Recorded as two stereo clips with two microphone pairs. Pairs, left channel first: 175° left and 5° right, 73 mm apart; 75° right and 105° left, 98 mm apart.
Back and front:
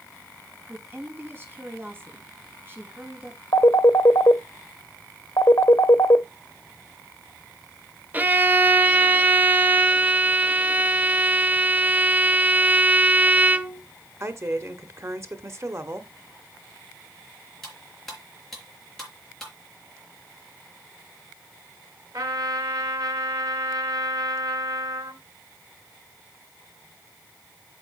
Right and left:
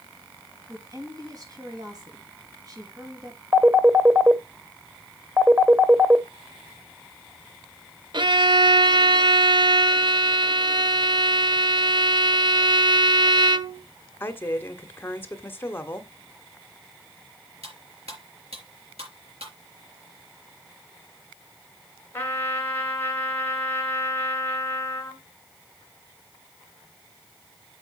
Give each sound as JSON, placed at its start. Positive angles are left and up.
{"t": 0.7, "sound": "a woman speaking", "azimuth_deg": 50, "distance_m": 3.5}
{"t": 3.5, "sound": "a phone ringing", "azimuth_deg": 170, "distance_m": 0.9}
{"t": 8.1, "sound": "a violin", "azimuth_deg": 60, "distance_m": 0.5}
{"t": 14.2, "sound": "a woman speaking", "azimuth_deg": -25, "distance_m": 1.4}
{"t": 17.6, "sound": "cutlery clinking", "azimuth_deg": 90, "distance_m": 4.5}
{"t": 22.1, "sound": "a trumpet", "azimuth_deg": -10, "distance_m": 3.0}